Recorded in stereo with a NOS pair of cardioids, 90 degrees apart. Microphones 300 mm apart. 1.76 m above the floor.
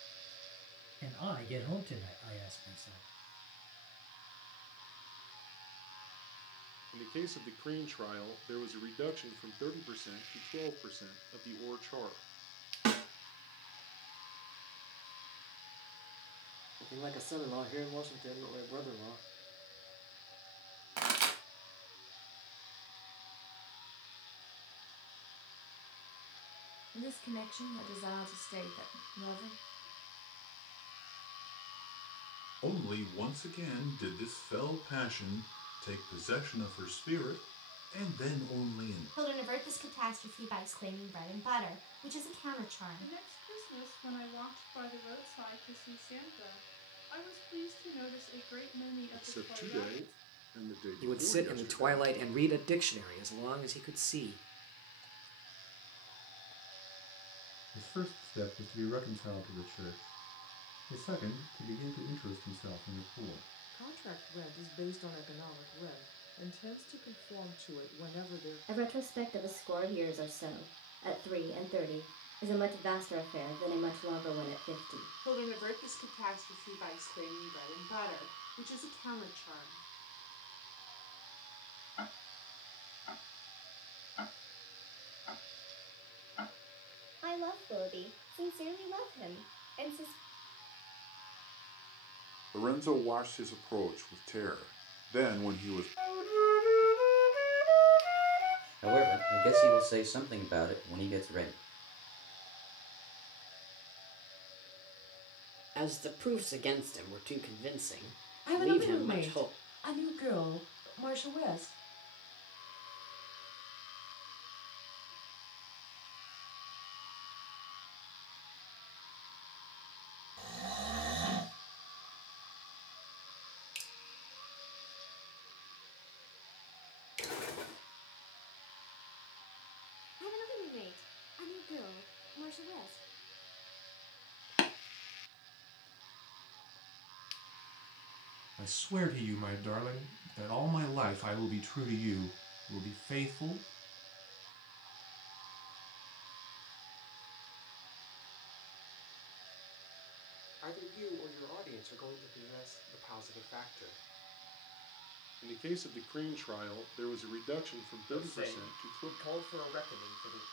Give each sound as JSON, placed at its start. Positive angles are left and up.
{"t": 1.0, "sound": "a man speaking", "azimuth_deg": -25, "distance_m": 1.1}
{"t": 6.9, "sound": "a man speaking", "azimuth_deg": -60, "distance_m": 0.5}
{"t": 12.8, "sound": "a snare drum", "azimuth_deg": -65, "distance_m": 0.5}
{"t": 16.8, "sound": "a man speaking", "azimuth_deg": -20, "distance_m": 0.6}
{"t": 21.0, "sound": "a pop", "azimuth_deg": -65, "distance_m": 0.8}
{"t": 26.9, "sound": "a woman speaking", "azimuth_deg": 35, "distance_m": 0.9}
{"t": 32.6, "sound": "a man speaking", "azimuth_deg": 60, "distance_m": 1.1}
{"t": 39.2, "sound": "a woman speaking", "azimuth_deg": -25, "distance_m": 1.1}
{"t": 43.0, "sound": "a woman speaking", "azimuth_deg": 55, "distance_m": 0.9}
{"t": 49.1, "sound": "a man speaking", "azimuth_deg": -55, "distance_m": 0.6}
{"t": 51.0, "sound": "a man speaking", "azimuth_deg": -55, "distance_m": 0.6}
{"t": 57.7, "sound": "a man speaking", "azimuth_deg": 60, "distance_m": 1.1}
{"t": 63.7, "sound": "a woman speaking", "azimuth_deg": 45, "distance_m": 0.6}
{"t": 68.7, "sound": "a woman speaking", "azimuth_deg": -45, "distance_m": 0.7}
{"t": 75.2, "sound": "a woman speaking", "azimuth_deg": 55, "distance_m": 0.8}
{"t": 82.0, "sound": "ticking", "azimuth_deg": 65, "distance_m": 1.2}
{"t": 87.2, "sound": "a woman speaking", "azimuth_deg": -25, "distance_m": 0.9}
{"t": 92.5, "sound": "a man speaking", "azimuth_deg": -10, "distance_m": 0.6}
{"t": 96.0, "sound": "a flute", "azimuth_deg": -5, "distance_m": 0.5}
{"t": 98.8, "sound": "a man speaking", "azimuth_deg": -35, "distance_m": 0.7}
{"t": 105.8, "sound": "a man speaking", "azimuth_deg": -25, "distance_m": 0.7}
{"t": 108.5, "sound": "a woman speaking", "azimuth_deg": 70, "distance_m": 1.1}
{"t": 120.4, "sound": "snoring", "azimuth_deg": -15, "distance_m": 0.7}
{"t": 123.8, "sound": "dripping", "azimuth_deg": 0, "distance_m": 0.7}
{"t": 127.2, "sound": "an explosion", "azimuth_deg": 60, "distance_m": 0.9}
{"t": 130.2, "sound": "a woman speaking", "azimuth_deg": 50, "distance_m": 0.7}
{"t": 134.6, "sound": "tapping", "azimuth_deg": 50, "distance_m": 0.5}
{"t": 138.6, "sound": "a man speaking", "azimuth_deg": -25, "distance_m": 1.1}
{"t": 150.6, "sound": "a man speaking", "azimuth_deg": 65, "distance_m": 0.9}
{"t": 155.4, "sound": "a man speaking", "azimuth_deg": 0, "distance_m": 0.5}
{"t": 158.1, "sound": "a man speaking", "azimuth_deg": 65, "distance_m": 1.0}